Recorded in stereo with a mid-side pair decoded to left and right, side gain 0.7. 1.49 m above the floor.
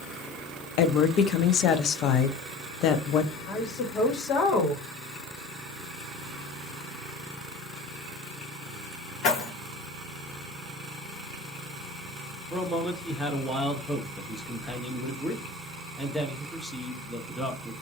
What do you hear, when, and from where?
0.8 s a woman speaking: 50° left, 0.6 m
3.5 s a woman speaking: 55° left, 1.5 m
9.2 s keys jangling: 60° left, 1.4 m
12.5 s a man speaking: 5° left, 0.9 m